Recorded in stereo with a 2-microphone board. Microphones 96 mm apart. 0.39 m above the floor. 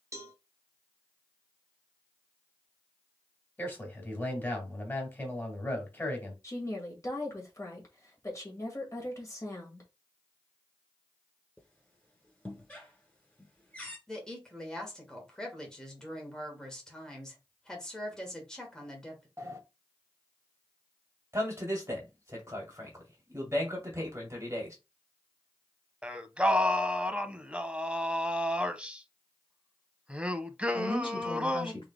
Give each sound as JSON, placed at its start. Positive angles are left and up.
{"t": 0.1, "sound": "a cowbell", "side_deg": -35, "distance_m": 1.0}
{"t": 3.6, "sound": "a man speaking", "side_deg": 20, "distance_m": 2.0}
{"t": 6.4, "sound": "a woman speaking", "side_deg": 35, "distance_m": 1.8}
{"t": 11.6, "sound": "a squeak", "side_deg": 15, "distance_m": 1.6}
{"t": 14.1, "sound": "a woman speaking", "side_deg": 5, "distance_m": 1.6}
{"t": 19.4, "sound": "a sliding door", "side_deg": -30, "distance_m": 1.1}
{"t": 21.3, "sound": "a man speaking", "side_deg": -25, "distance_m": 2.0}
{"t": 26.0, "sound": "singing", "side_deg": -10, "distance_m": 0.6}
{"t": 30.7, "sound": "a woman speaking", "side_deg": 60, "distance_m": 2.0}